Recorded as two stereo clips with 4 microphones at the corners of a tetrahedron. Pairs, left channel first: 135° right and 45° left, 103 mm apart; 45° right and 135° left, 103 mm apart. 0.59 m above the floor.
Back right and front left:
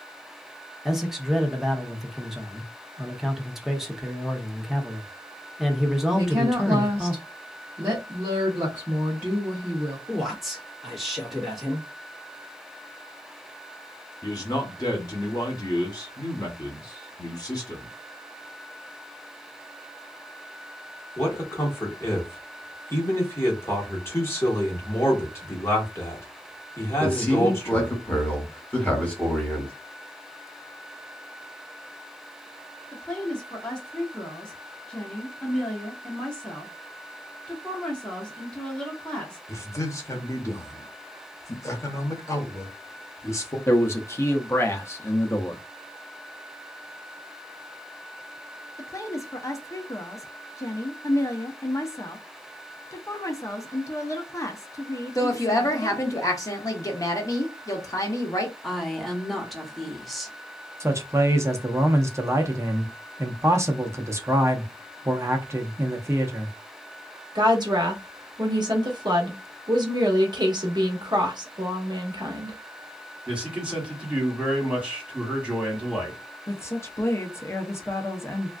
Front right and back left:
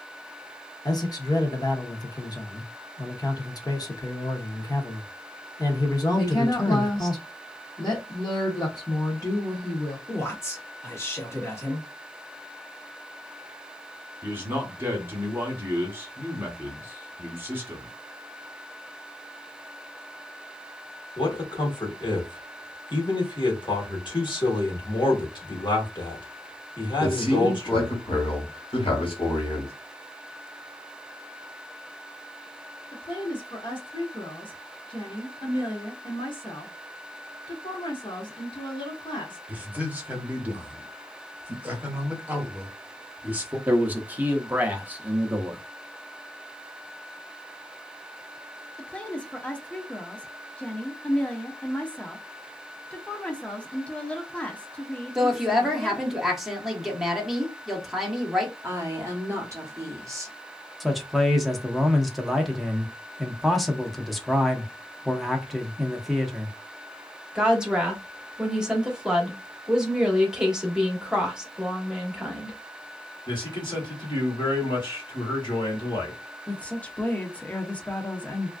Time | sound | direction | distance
0.8 | a man speaking | 40° right | 0.8 m
6.2 | a woman speaking | 20° right | 0.8 m
10.1 | a man speaking | 45° right | 1.3 m
14.2 | a man speaking | 165° right | 1.1 m
21.2 | a man speaking | 75° right | 1.2 m
27.0 | a man speaking | 60° right | 1.5 m
32.9 | a woman speaking | 55° right | 1.3 m
39.5 | a man speaking | 165° right | 1.0 m
43.7 | a man speaking | 170° right | 0.6 m
48.8 | a woman speaking | 110° right | 0.6 m
55.1 | a woman speaking | 140° right | 0.9 m
58.6 | a woman speaking | 135° left | 0.9 m
60.8 | a man speaking | 40° left | 0.6 m
67.3 | a woman speaking | 55° left | 0.9 m
73.3 | a man speaking | 35° right | 1.8 m
76.5 | a woman speaking | 105° right | 0.6 m